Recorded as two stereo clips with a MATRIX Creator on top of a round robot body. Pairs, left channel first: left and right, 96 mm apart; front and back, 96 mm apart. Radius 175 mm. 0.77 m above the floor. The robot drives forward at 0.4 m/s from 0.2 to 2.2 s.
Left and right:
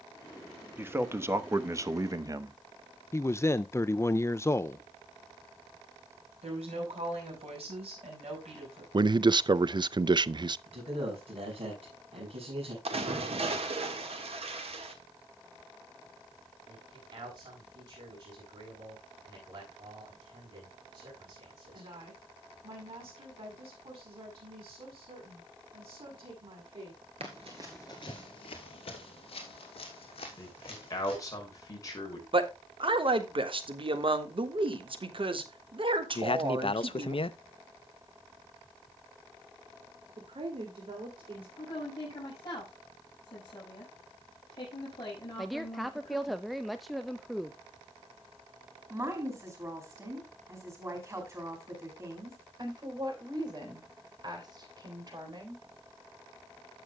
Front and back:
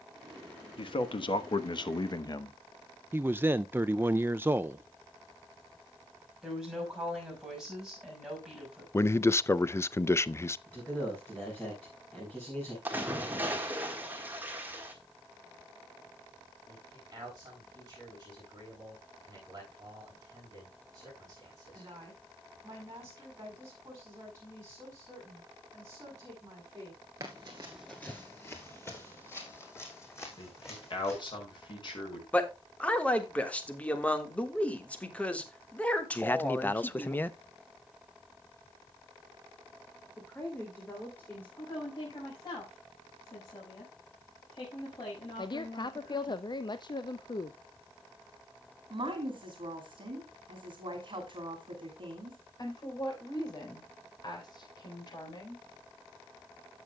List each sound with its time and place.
0.8 s a man speaking: 25° right, 1.4 m; by 2.6 s 40° right, 0.9 m
3.1 s a man speaking: 130° left, 0.6 m
6.4 s a woman speaking: 95° right, 6 m
8.9 s a man speaking: 55° right, 0.6 m
10.7 s a man speaking: 85° right, 6.5 m
12.8 s a splash: 105° right, 1.6 m
16.7 s a man speaking: 120° right, 8.5 m
21.7 s a woman speaking: 120° right, 7.5 m
27.2 s running footsteps: 120° right, 1.0 m; by 31.2 s 65° left, 4.5 m
30.4 s a man speaking: 35° left, 5 m
32.3 s a man speaking: 75° right, 1.6 m
36.1 s a man speaking: 70° left, 0.8 m
40.2 s a woman speaking: 70° right, 2.5 m
41.6 s a woman speaking: 45° left, 5.5 m
45.4 s a woman speaking: straight ahead, 0.8 m
48.9 s a woman speaking: 150° right, 2.5 m
52.6 s a woman speaking: 45° right, 3.5 m